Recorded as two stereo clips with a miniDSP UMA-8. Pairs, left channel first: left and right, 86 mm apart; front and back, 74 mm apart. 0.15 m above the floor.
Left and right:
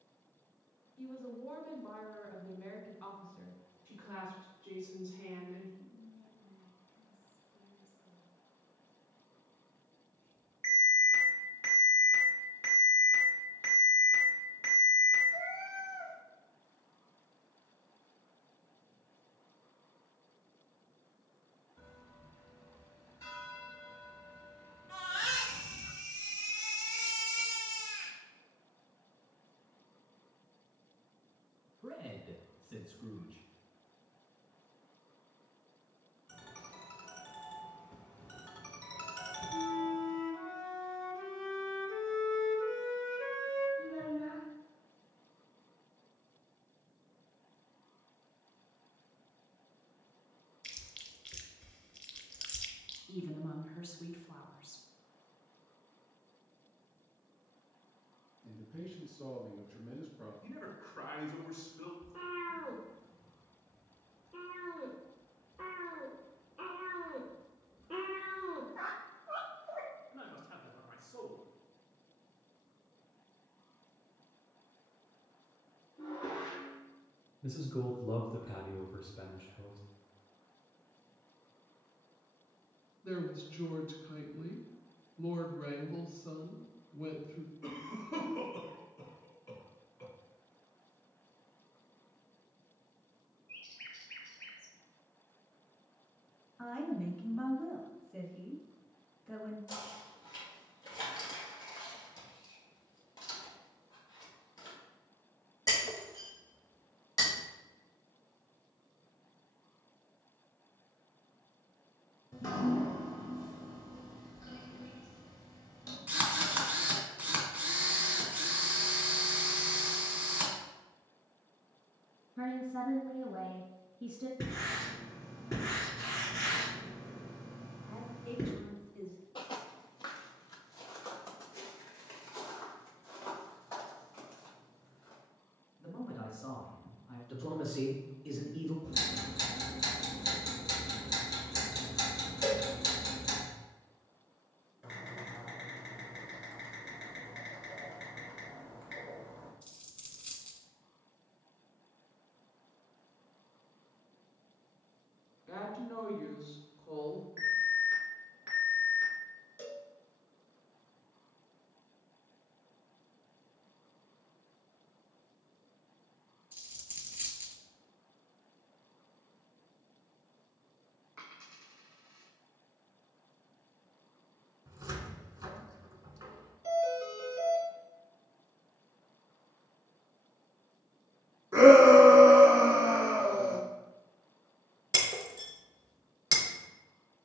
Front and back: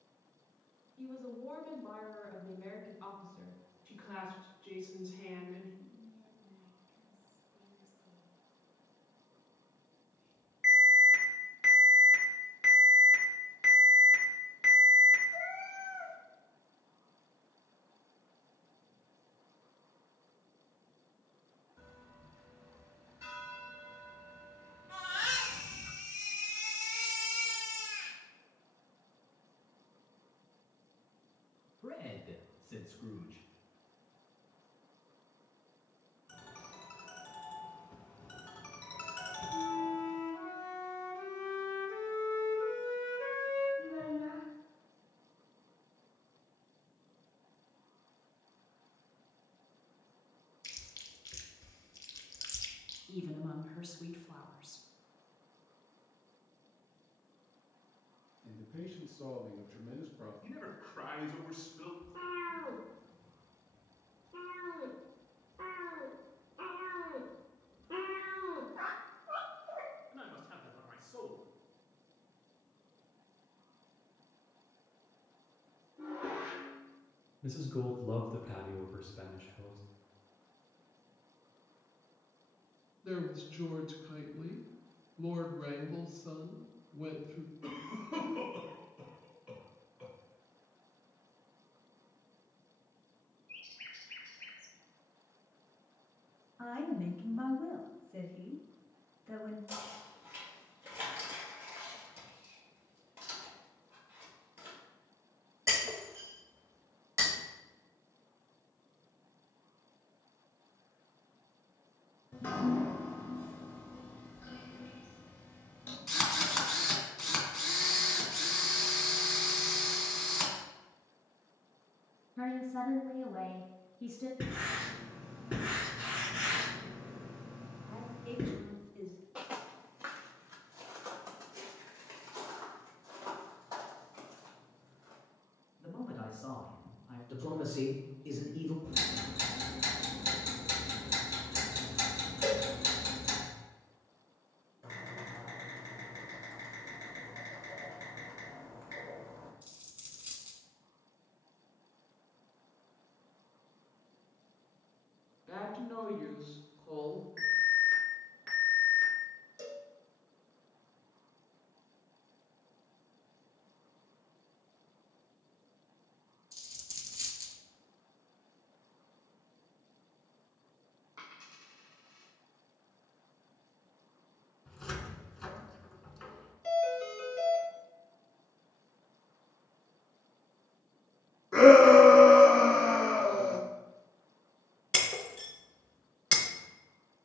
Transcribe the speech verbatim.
He was a warm admirer of the American officer. She clasped Jason's hand and Fred, said Scrooge. Even among her sweet flowers. In the patient solving of tremendous problems. He never cries over spilled. And I must have that on my soul. Missus Gold loved the patio of her Spanish host. There was George Kiteley, Lord Wrangle's son, went through... I am making my will, said he, that when... Turning suddenly away, he stood... As ignorance is... The moment I saw him, I... Diplomacy is an evil... Got to know yous, Cole.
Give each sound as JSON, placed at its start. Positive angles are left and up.
{"t": 1.0, "sound": "a woman speaking", "azimuth_deg": 65, "distance_m": 1.3}
{"t": 3.9, "sound": "a woman speaking", "azimuth_deg": -125, "distance_m": 1.7}
{"t": 5.8, "sound": "whispering", "azimuth_deg": 115, "distance_m": 1.3}
{"t": 10.6, "sound": "an alarm", "azimuth_deg": 110, "distance_m": 1.9}
{"t": 15.3, "sound": "a cat meowing", "azimuth_deg": 125, "distance_m": 1.8}
{"t": 21.8, "sound": "a bell", "azimuth_deg": 140, "distance_m": 1.5}
{"t": 24.9, "sound": "a baby crying", "azimuth_deg": 140, "distance_m": 2.0}
{"t": 31.8, "sound": "a man speaking", "azimuth_deg": -20, "distance_m": 1.3}
{"t": 36.3, "sound": "a ringtone", "azimuth_deg": 40, "distance_m": 1.0}
{"t": 39.5, "sound": "a flute", "azimuth_deg": 20, "distance_m": 1.0}
{"t": 43.8, "sound": "a child speaking", "azimuth_deg": 170, "distance_m": 1.9}
{"t": 50.6, "sound": "chewing", "azimuth_deg": 15, "distance_m": 0.7}
{"t": 53.1, "sound": "a woman speaking", "azimuth_deg": 90, "distance_m": 1.1}
{"t": 58.4, "sound": "a man speaking", "azimuth_deg": 165, "distance_m": 1.4}
{"t": 60.4, "sound": "a man speaking", "azimuth_deg": 65, "distance_m": 1.2}
{"t": 62.0, "sound": "a cat meowing", "azimuth_deg": -170, "distance_m": 1.7}
{"t": 68.8, "sound": "a squeak", "azimuth_deg": 180, "distance_m": 1.7}
{"t": 70.1, "sound": "a man speaking", "azimuth_deg": 105, "distance_m": 1.4}
{"t": 76.0, "sound": "dishes clattering", "azimuth_deg": 130, "distance_m": 1.3}
{"t": 77.4, "sound": "a man speaking", "azimuth_deg": 75, "distance_m": 1.4}
{"t": 83.0, "sound": "a woman speaking", "azimuth_deg": 115, "distance_m": 1.1}
{"t": 87.6, "sound": "a cough", "azimuth_deg": 115, "distance_m": 2.0}
{"t": 93.5, "sound": "a bird", "azimuth_deg": 45, "distance_m": 1.1}
{"t": 96.6, "sound": "a woman speaking", "azimuth_deg": 165, "distance_m": 1.5}
{"t": 99.7, "sound": "knocking", "azimuth_deg": 130, "distance_m": 1.8}
{"t": 105.7, "sound": "breaking glass", "azimuth_deg": 135, "distance_m": 1.9}
{"t": 112.3, "sound": "dripping", "azimuth_deg": 55, "distance_m": 0.8}
{"t": 116.1, "sound": "a drill", "azimuth_deg": -70, "distance_m": 1.0}
{"t": 122.4, "sound": "a woman speaking", "azimuth_deg": -40, "distance_m": 1.5}
{"t": 124.4, "sound": "writing", "azimuth_deg": 120, "distance_m": 2.5}
{"t": 127.9, "sound": "a woman speaking", "azimuth_deg": 125, "distance_m": 1.2}
{"t": 129.3, "sound": "footsteps", "azimuth_deg": 105, "distance_m": 0.8}
{"t": 135.8, "sound": "a man speaking", "azimuth_deg": 55, "distance_m": 1.2}
{"t": 137.3, "sound": "a man speaking", "azimuth_deg": -175, "distance_m": 1.8}
{"t": 138.8, "sound": "ticking", "azimuth_deg": 130, "distance_m": 2.0}
{"t": 142.4, "sound": "a cowbell", "azimuth_deg": 160, "distance_m": 2.5}
{"t": 144.8, "sound": "typing on a keyboard", "azimuth_deg": -175, "distance_m": 2.5}
{"t": 149.6, "sound": "a dropped coin", "azimuth_deg": 145, "distance_m": 0.6}
{"t": 155.5, "sound": "a woman speaking", "azimuth_deg": 70, "distance_m": 1.3}
{"t": 157.4, "sound": "an alarm", "azimuth_deg": -60, "distance_m": 2.0}
{"t": 159.6, "sound": "a cowbell", "azimuth_deg": 155, "distance_m": 0.6}
{"t": 166.5, "sound": "a dropped coin", "azimuth_deg": -155, "distance_m": 0.7}
{"t": 171.2, "sound": "a dropped coin", "azimuth_deg": 170, "distance_m": 1.8}
{"t": 174.7, "sound": "a cupboard door", "azimuth_deg": -80, "distance_m": 0.6}
{"t": 176.6, "sound": "a doorbell", "azimuth_deg": -80, "distance_m": 1.7}
{"t": 181.5, "sound": "a shout", "azimuth_deg": -80, "distance_m": 1.6}
{"t": 184.9, "sound": "breaking glass", "azimuth_deg": -70, "distance_m": 0.7}